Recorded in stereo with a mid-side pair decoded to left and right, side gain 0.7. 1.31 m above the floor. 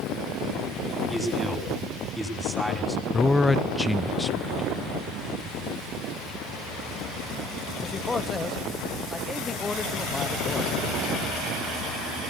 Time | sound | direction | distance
1.1 | a man speaking | straight ahead | 7.5 m
3.1 | a man speaking | 10° left | 1.0 m
7.8 | a man speaking | 15° left | 1.8 m